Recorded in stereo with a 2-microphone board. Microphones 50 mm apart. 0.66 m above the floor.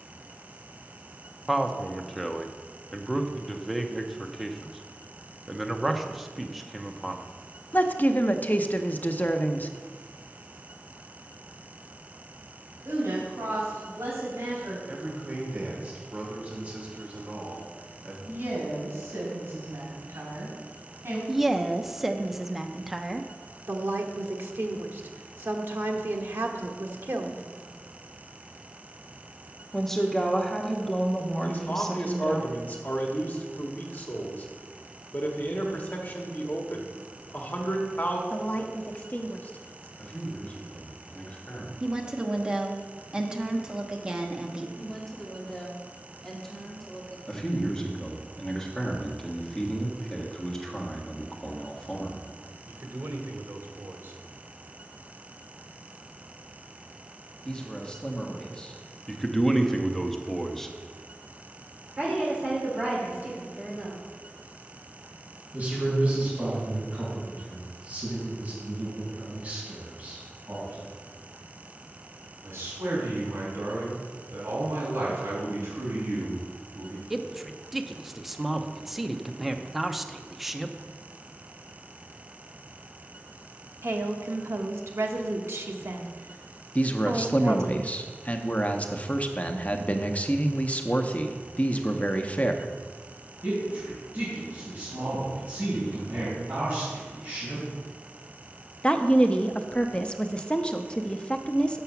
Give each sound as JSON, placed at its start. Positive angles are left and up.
{"t": 1.5, "sound": "a man speaking", "side_deg": -5, "distance_m": 0.6}
{"t": 7.7, "sound": "a woman speaking", "side_deg": 35, "distance_m": 0.5}
{"t": 12.8, "sound": "a woman speaking", "side_deg": -75, "distance_m": 3.5}
{"t": 14.9, "sound": "a man speaking", "side_deg": -30, "distance_m": 2.0}
{"t": 18.3, "sound": "a woman speaking", "side_deg": -60, "distance_m": 4.5}
{"t": 21.3, "sound": "a woman speaking", "side_deg": -5, "distance_m": 0.5}
{"t": 23.7, "sound": "a woman speaking", "side_deg": -60, "distance_m": 1.4}
{"t": 29.7, "sound": "a woman speaking", "side_deg": 10, "distance_m": 0.9}
{"t": 31.4, "sound": "a man speaking", "side_deg": 35, "distance_m": 1.3}
{"t": 38.3, "sound": "a woman speaking", "side_deg": 35, "distance_m": 0.7}
{"t": 40.0, "sound": "a man speaking", "side_deg": 25, "distance_m": 1.9}
{"t": 41.8, "sound": "a woman speaking", "side_deg": -20, "distance_m": 1.0}
{"t": 44.8, "sound": "a woman speaking", "side_deg": 5, "distance_m": 1.7}
{"t": 47.3, "sound": "a man speaking", "side_deg": 10, "distance_m": 1.4}
{"t": 52.7, "sound": "a man speaking", "side_deg": -65, "distance_m": 1.8}
{"t": 57.5, "sound": "a man speaking", "side_deg": 15, "distance_m": 1.2}
{"t": 59.1, "sound": "a man speaking", "side_deg": 5, "distance_m": 0.7}
{"t": 62.0, "sound": "a woman speaking", "side_deg": -35, "distance_m": 2.5}
{"t": 65.5, "sound": "a man speaking", "side_deg": -30, "distance_m": 4.5}
{"t": 72.4, "sound": "a man speaking", "side_deg": -70, "distance_m": 4.0}
{"t": 77.1, "sound": "a man speaking", "side_deg": -5, "distance_m": 0.5}
{"t": 83.8, "sound": "a woman speaking", "side_deg": -60, "distance_m": 1.0}
{"t": 86.8, "sound": "a man speaking", "side_deg": 30, "distance_m": 0.7}
{"t": 93.4, "sound": "a man speaking", "side_deg": -45, "distance_m": 3.5}
{"t": 98.8, "sound": "a woman speaking", "side_deg": 20, "distance_m": 0.5}